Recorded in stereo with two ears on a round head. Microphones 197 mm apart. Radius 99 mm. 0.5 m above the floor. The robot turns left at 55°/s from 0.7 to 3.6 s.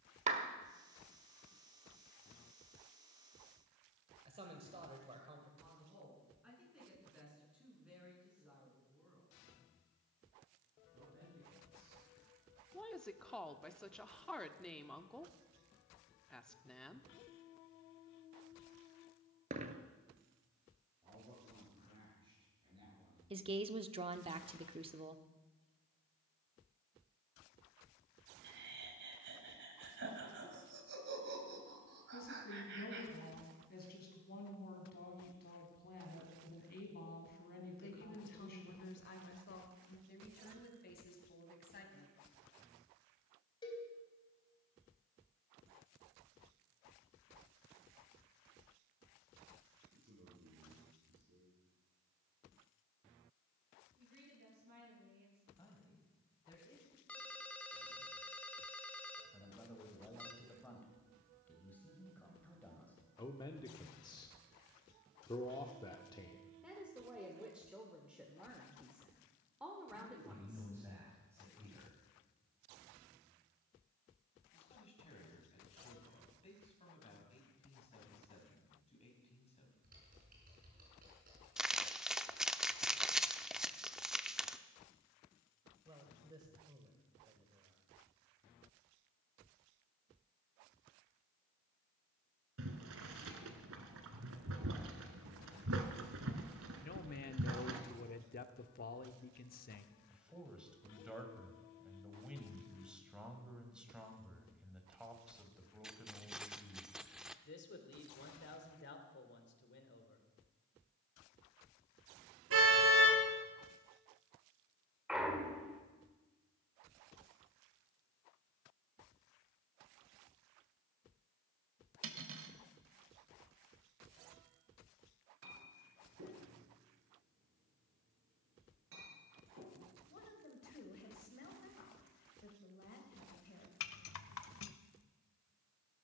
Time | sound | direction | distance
0.3 | a clap | 35° right (ahead or behind) | 1.3 m
4.2 | a man speaking | 25° right (ahead or behind) | 1.8 m
5.6 | a man speaking | 5° right (ahead or behind) | 7 m
10.9 | a man speaking | 55° right (ahead or behind) | 5.5 m
12.7 | a woman speaking | 5° left (ahead or behind) | 0.7 m
19.5 | a dropped coin | 35° right (ahead or behind) | 1.1 m
21.0 | a man speaking | 25° right (ahead or behind) | 6.5 m
23.3 | a woman speaking | 25° right (ahead or behind) | 0.8 m
28.4 | laughter | 55° right (ahead or behind) | 3.5 m
32.1 | a woman speaking | 45° left (ahead or behind) | 4 m
37.8 | a woman speaking | 55° left (ahead or behind) | 2.5 m
40.1 | a woman speaking | 45° left (ahead or behind) | 3 m
43.6 | a cowbell | 20° left (ahead or behind) | 3.5 m
49.9 | a man speaking | 60° right (ahead or behind) | 8 m
54.0 | a woman speaking | 50° right (ahead or behind) | 8.5 m
55.6 | a man speaking | 15° left (ahead or behind) | 3 m
57.1 | a ringtone | 5° left (ahead or behind) | 0.9 m
59.3 | a man speaking | 10° left (ahead or behind) | 2.5 m
63.2 | a man speaking | 20° left (ahead or behind) | 0.9 m
66.6 | a woman speaking | 5° right (ahead or behind) | 1.5 m
69.9 | a man speaking | 15° right (ahead or behind) | 4 m
74.5 | a man speaking | 30° left (ahead or behind) | 4.5 m
79.8 | typing on a keyboard | 45° right (ahead or behind) | 5 m
81.6 | crumpling | 5° right (ahead or behind) | 0.5 m
85.8 | a man speaking | 20° right (ahead or behind) | 1.8 m
92.6 | boiling | 70° right (ahead or behind) | 1.5 m
96.8 | a man speaking | 45° left (ahead or behind) | 0.9 m
100.1 | a man speaking | 5° right (ahead or behind) | 2.5 m
105.8 | keys jangling | 5° right (ahead or behind) | 0.5 m
107.5 | a man speaking | 50° left (ahead or behind) | 2 m
112.5 | a car horn | 70° right (ahead or behind) | 4.5 m
115.1 | a clunk | 5° right (ahead or behind) | 1.8 m
122.0 | cutlery clinking | 65° right (ahead or behind) | 1.3 m
125.4 | a clink | 65° right (ahead or behind) | 5.5 m
130.1 | a woman speaking | 45° left (ahead or behind) | 2.5 m
133.8 | a rattle | 65° left (ahead or behind) | 0.7 m